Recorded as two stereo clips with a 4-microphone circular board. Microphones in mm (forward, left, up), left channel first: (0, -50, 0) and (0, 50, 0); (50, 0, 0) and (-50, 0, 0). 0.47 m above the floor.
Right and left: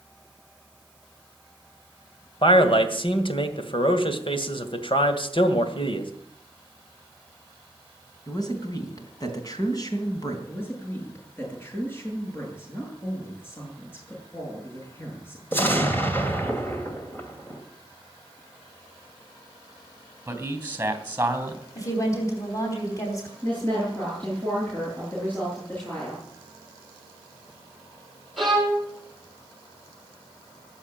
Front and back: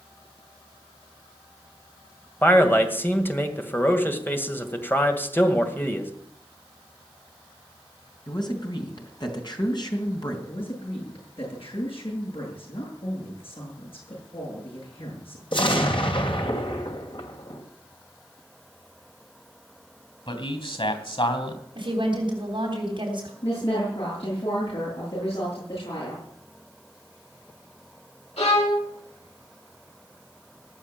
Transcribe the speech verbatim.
Firelight seemed to make the ferocious faces of the tribe still more hideous. It was agreed that the truce should embrace. It was agreed that the truce should embrace not only the softness but all the appearance. But Eve sat silent. As he went into the laundry to get his. Miss Meadowcroft informed her of the result of the trial.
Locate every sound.
2.4 s a man speaking: 70° right, 2 m
8.3 s a man speaking: 40° right, 3 m
10.5 s a man speaking: 20° right, 8.5 m
15.5 s an explosion: 25° right, 2.5 m
20.3 s a man speaking: 20° left, 3.5 m
21.8 s a woman speaking: 145° right, 3.5 m
23.4 s a woman speaking: 15° right, 10 m
28.4 s a violin: straight ahead, 6 m